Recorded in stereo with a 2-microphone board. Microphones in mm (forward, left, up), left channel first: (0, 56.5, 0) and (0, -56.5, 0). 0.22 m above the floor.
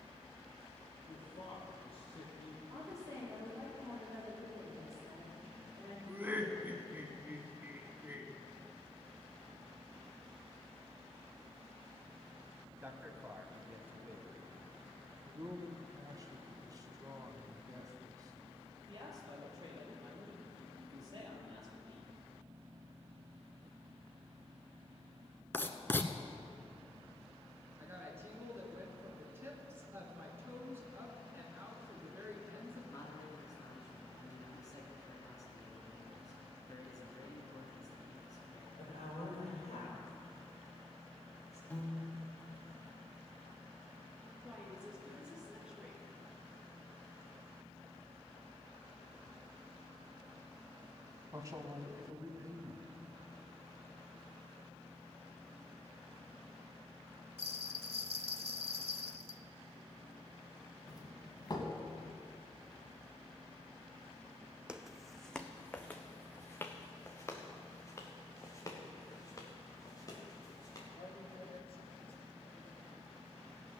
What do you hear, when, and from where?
1.1 s a man speaking: 55° left (ahead or behind), 3 m
2.7 s a woman speaking: 25° right (ahead or behind), 6.5 m
6.1 s laughter: 20° right (ahead or behind), 2.5 m
12.8 s a man speaking: 15° right (ahead or behind), 1.3 m
15.2 s a man speaking: 35° right (ahead or behind), 1.4 m
18.9 s a man speaking: 35° right (ahead or behind), 3.5 m
25.5 s writing: 20° left (ahead or behind), 0.9 m
27.8 s a woman speaking: 20° right (ahead or behind), 2.5 m
32.9 s a man speaking: 30° left (ahead or behind), 2.5 m
38.8 s a woman speaking: 75° left (ahead or behind), 6 m
41.7 s a piano: 15° left (ahead or behind), 1.5 m
44.4 s a woman speaking: 5° right (ahead or behind), 3.5 m
51.3 s a man speaking: 30° right (ahead or behind), 1.2 m
57.4 s a bell: 55° right (ahead or behind), 0.5 m
60.9 s a doorbell: 40° left (ahead or behind), 1.9 m
64.7 s footsteps: 10° right (ahead or behind), 0.7 m; by 70.8 s 30° left (ahead or behind), 3.5 m
71.0 s a man speaking: 55° left (ahead or behind), 3.5 m